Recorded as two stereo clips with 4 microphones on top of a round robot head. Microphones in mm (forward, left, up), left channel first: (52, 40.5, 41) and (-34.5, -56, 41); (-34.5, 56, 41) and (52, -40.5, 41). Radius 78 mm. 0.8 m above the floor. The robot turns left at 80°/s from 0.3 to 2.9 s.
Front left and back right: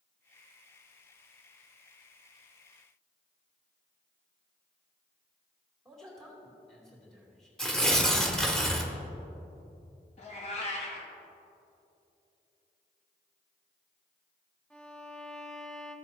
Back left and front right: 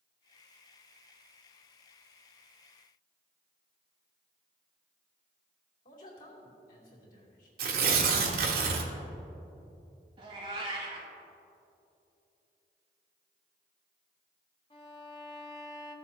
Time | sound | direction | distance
5.8 | a man speaking | 135° left | 2.5 m
7.6 | tearing paper | 40° right | 1.0 m
10.2 | a cat meowing | 10° left | 1.6 m
14.7 | a violin | 125° left | 1.0 m